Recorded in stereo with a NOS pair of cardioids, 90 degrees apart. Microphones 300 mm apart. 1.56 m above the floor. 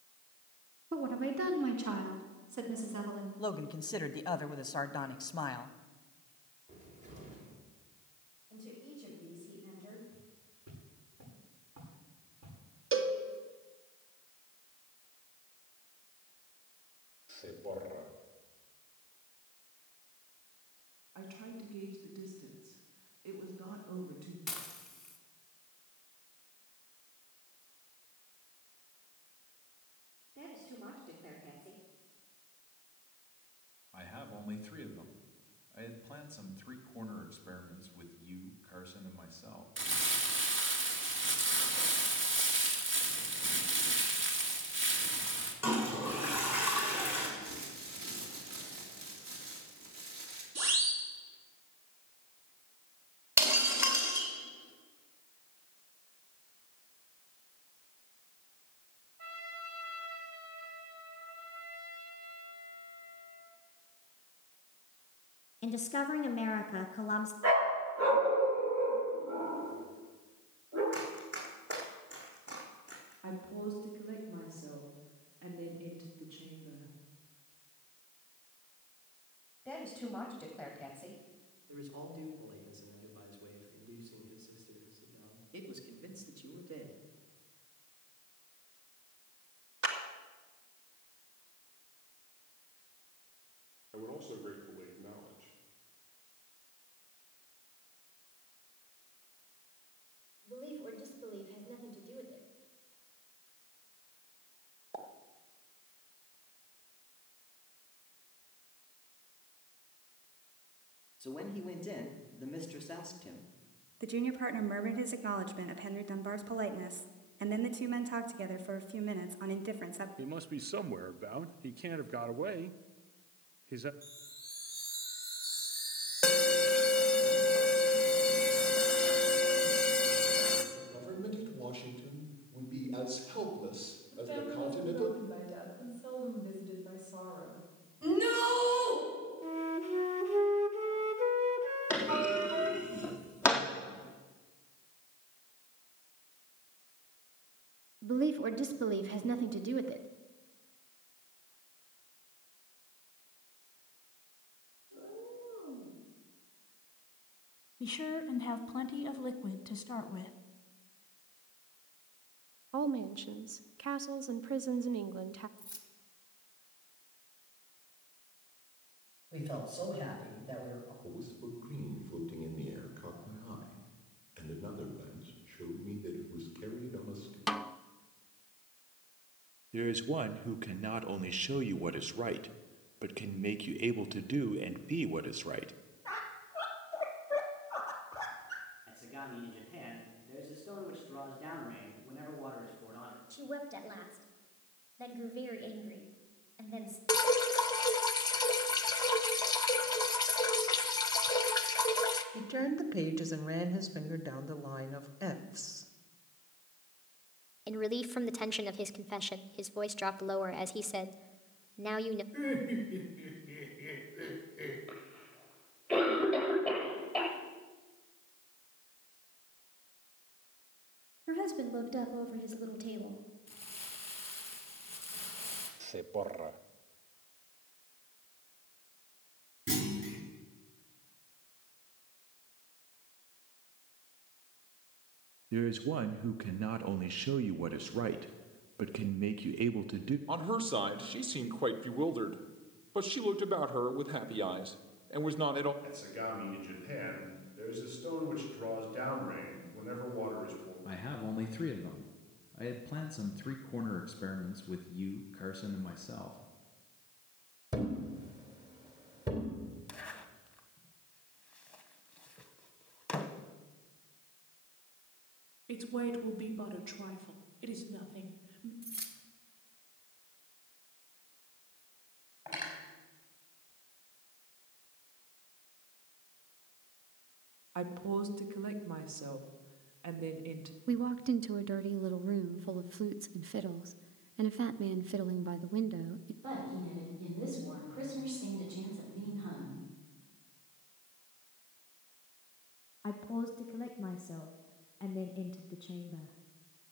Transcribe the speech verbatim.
But what have I done, my child? Said Missus Evelyn. Logan considered the other with a sardonic smile. Into each of these he entered Se borra. I tried to gauge the distance. It was not over two minutes. That is too much, declared Patsy. I have only three of them. I had planned some three-corner experiments with you, Carson, and myself. In discovering America, Columbus... I paused to collect myself and then entered the chamber. That is too much, declared Patsy. There is all due politeness in Alibi's way of inducing his sister to sit down. It was convinced that you were dead. I would also gratefully acknowledge belief or disbelief has nothing to do with it. So when he went in, the mistress asked him. The junior partner murmured his acknowledgement of Henry Dunbar's politeness, and then the two men talked together for a few minutes on indifferent subjects. He must be somewhere about. He can't have got away. He's a... as helpless as the, the continental... broken by death and seldom visited by sorrow. No! Belief or disbelief has nothing to do with it. Be sure and have plenty of liquid to start with. All mansions, castles, and prisons in England have... We felt so happy that we were... A wisp of green floating in the air caught my eye, and another glance showed me that it was carried on a stick. There is one who can not only show you what is right, but can make you able to do and be what is right. At Sagami in Japan, there is a stone which draws down rain whenever water is poured on it. She wept at last, then grew very angry, and then... He turned the pages and ran his finger down the line of F's. In relief from the tension of his confession, his voice dropped lower as he said, "Now you know." Her husband looked up over his little table. Se porra. There is one who can not only show you what is right, but can make you able to do... On her side, she seemed quite bewildered, but she looked about her with happy eyes, and was not at all... At Sagami in Japan, there is a stone which draws down rain whenever water is poured. I have only three of them. I had planned some three-corner experiments with you, Carson, and myself. Its weight will be but a trifle. It is nothing. I paused to collect myself, and then entered. We walked into a dirty little room full of flutes and fiddles, and a fat man fiddling by the window. But even in this war, prisoners stand a chance of being hung. I paused to collect myself, and then entered the chamber.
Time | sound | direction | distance
0.9 | a woman speaking | 30° right | 1.5 m
3.4 | a man speaking | 15° left | 1.1 m
6.7 | a cupboard door | 25° right | 3.5 m
8.5 | a woman speaking | 25° right | 9 m
10.1 | footsteps | 55° right | 9 m
12.9 | a cowbell | 45° right | 2 m
17.3 | a man speaking | 25° right | 3 m
21.1 | a woman speaking | 60° right | 2.5 m
24.5 | dishes clattering | straight ahead | 2.5 m
30.4 | a woman speaking | 35° right | 3.5 m
33.9 | a man speaking | 5° right | 2.5 m
39.8 | crumpling | 40° right | 2.5 m
45.6 | a toilet flushing | 5° right | 6 m
47.4 | crumpling | 65° right | 4 m
50.5 | a siren | 55° right | 5 m
53.4 | breaking glass | 10° right | 4 m
59.2 | a trumpet | 55° right | 9 m
65.6 | a woman speaking | 25° left | 1.2 m
67.4 | a dog barking | 60° right | 7 m
70.9 | running footsteps | 40° right | 5.5 m
73.2 | a woman speaking | 45° right | 3 m
79.7 | a woman speaking | 5° left | 7.5 m
81.7 | a man speaking | 50° right | 4.5 m
85.5 | a man speaking | 50° right | 3 m
89.8 | a clap | 45° right | 2.5 m
93.9 | a man speaking | 25° right | 2 m
100.4 | a woman speaking | 20° right | 4.5 m
104.9 | a pop | 15° right | 2 m
111.2 | a man speaking | 5° left | 4 m
114.0 | a woman speaking | 40° right | 1.4 m
120.2 | a man speaking | 35° right | 0.7 m
124.0 | a chime | 30° right | 2 m
126.2 | an alarm | 5° left | 1.4 m
130.7 | a man speaking | 20° right | 4.5 m
134.1 | a woman speaking | 15° right | 7.5 m
138.0 | a shout | 10° right | 7.5 m
139.4 | a flute | 20° right | 1.5 m
141.9 | a clunk | 5° left | 4 m
148.0 | a woman speaking | 40° right | 1.0 m
154.9 | a cat meowing | 60° right | 7.5 m
157.8 | a woman speaking | 15° left | 1.3 m
162.7 | a woman speaking | 55° right | 0.9 m
165.6 | keys jangling | 15° right | 1.8 m
169.3 | a man speaking | 15° right | 6.5 m
171.0 | a man speaking | 25° right | 5.5 m
177.5 | a snare drum | straight ahead | 0.5 m
179.7 | a man speaking | 25° right | 0.9 m
186.1 | a squeak | 10° left | 2.5 m
188.9 | a man speaking | 5° right | 4 m
193.3 | a woman speaking | 10° right | 3 m
197.1 | dripping | 15° left | 1.0 m
202.3 | a woman speaking | 10° right | 1.6 m
207.7 | a woman speaking | straight ahead | 0.7 m
212.3 | laughter | straight ahead | 6.5 m
214.9 | a cough | straight ahead | 8.5 m
221.3 | a woman speaking | 25° right | 2.5 m
223.5 | crumpling | 10° left | 2.5 m
225.8 | a man speaking | 25° right | 0.5 m
229.7 | a clunk | 45° right | 5.5 m
235.5 | a man speaking | 55° right | 0.7 m
240.3 | a man speaking | 15° right | 1.1 m
245.8 | a man speaking | 30° right | 7 m
250.8 | a man speaking | 15° left | 1.6 m
257.7 | a thud | 15° right | 3 m
259.9 | a zipper | 5° left | 1.5 m
265.7 | a woman speaking | 45° right | 2.5 m
268.8 | keys jangling | 35° right | 1.8 m
272.5 | cutlery clinking | 15° right | 5 m
277.8 | a woman speaking | 70° right | 1.7 m
280.9 | a woman speaking | 45° right | 0.7 m
286.4 | a woman speaking | 70° right | 6 m
293.0 | a woman speaking | 15° left | 1.4 m